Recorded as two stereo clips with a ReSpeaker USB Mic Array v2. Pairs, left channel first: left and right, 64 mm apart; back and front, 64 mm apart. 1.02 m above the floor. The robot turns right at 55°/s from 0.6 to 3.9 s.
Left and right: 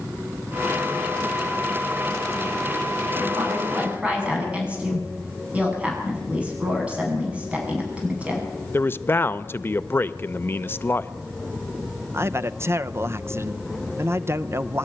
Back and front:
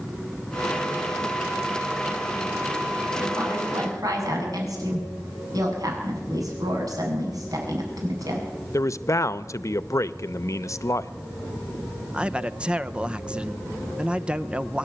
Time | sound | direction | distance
3.2 | a woman speaking | 60° right | 8 m
8.7 | a man speaking | 145° left | 0.7 m
12.1 | a man speaking | 65° right | 0.6 m